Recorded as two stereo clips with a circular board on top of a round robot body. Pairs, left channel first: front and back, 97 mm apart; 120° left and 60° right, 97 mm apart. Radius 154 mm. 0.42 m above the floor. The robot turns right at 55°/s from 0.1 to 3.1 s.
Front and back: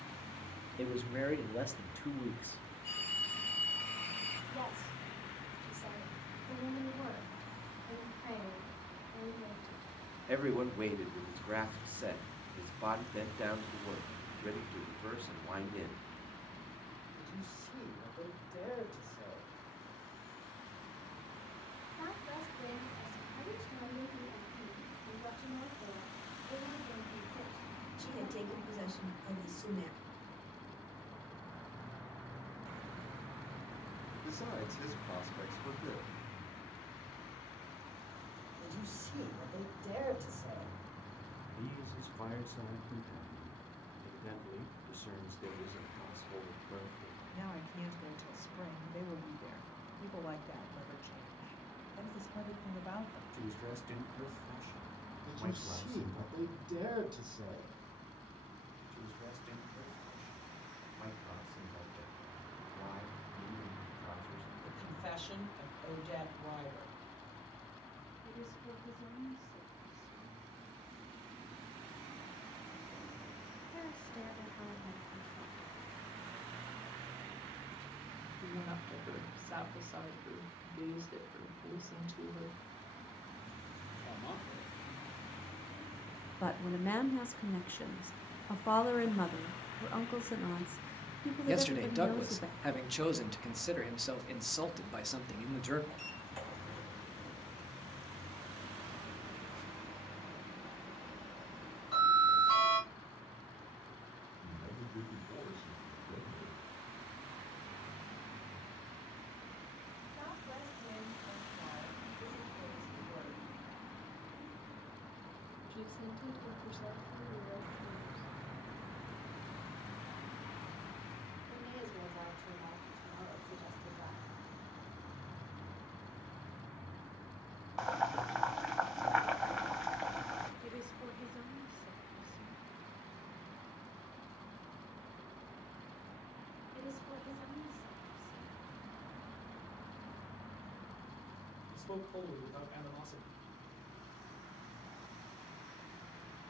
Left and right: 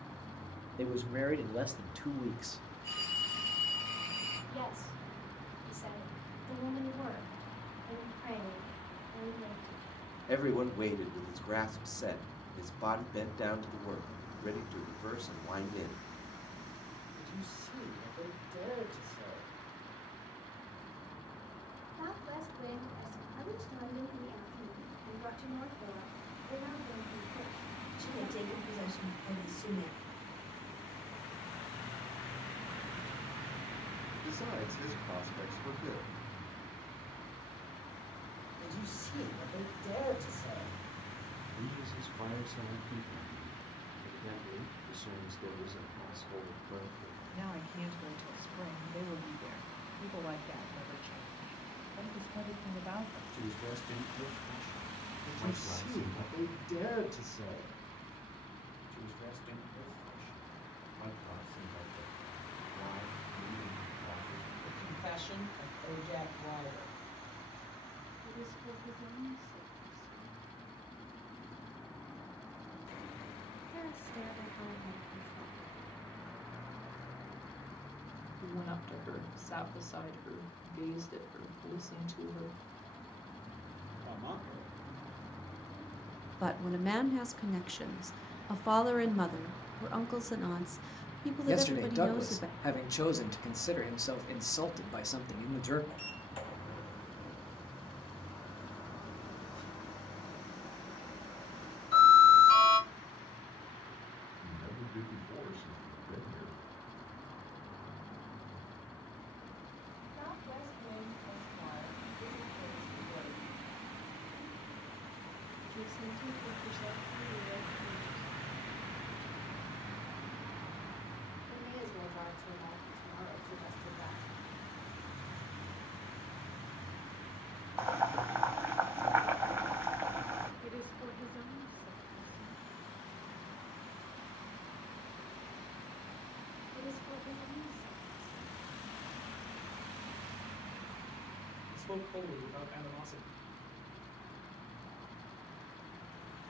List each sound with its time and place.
0.8 s a man speaking: 60° right, 0.9 m; by 2.6 s 40° left, 0.9 m
2.8 s a phone ringing: 60° left, 1.6 m; by 4.4 s 75° left, 1.6 m
4.5 s a woman speaking: 115° left, 2.5 m
6.5 s a woman speaking: 55° left, 3 m
10.3 s a man speaking: 115° left, 1.1 m
17.1 s a man speaking: 40° right, 1.9 m
22.0 s a woman speaking: 35° right, 1.7 m
23.4 s a woman speaking: 15° left, 3 m
28.0 s a woman speaking: 85° left, 3.5 m
34.2 s a man speaking: 25° right, 1.0 m
38.6 s a man speaking: 115° left, 3 m
41.6 s a man speaking: 60° right, 1.0 m
47.3 s a woman speaking: 5° right, 1.0 m
53.3 s a man speaking: 140° left, 1.5 m
55.2 s a man speaking: 165° left, 1.8 m
58.9 s a man speaking: 100° left, 3.5 m
64.6 s a woman speaking: 85° left, 3.5 m
68.2 s a woman speaking: 40° right, 1.1 m
73.7 s a woman speaking: 70° left, 0.9 m
78.4 s a woman speaking: 135° left, 1.2 m
84.0 s a man speaking: 20° right, 1.7 m
86.4 s a woman speaking: 35° left, 0.8 m
91.5 s a man speaking: 90° left, 0.9 m
95.9 s a sliding door: 90° left, 3.5 m
104.4 s a man speaking: 40° left, 2.5 m
110.2 s a woman speaking: 100° left, 3 m
115.7 s a woman speaking: 15° right, 1.2 m
121.5 s a woman speaking: 150° left, 1.7 m
127.8 s boiling: 95° right, 1.3 m
130.6 s a woman speaking: 115° right, 0.9 m
136.7 s a woman speaking: 95° left, 3.5 m
141.7 s a man speaking: 15° left, 2 m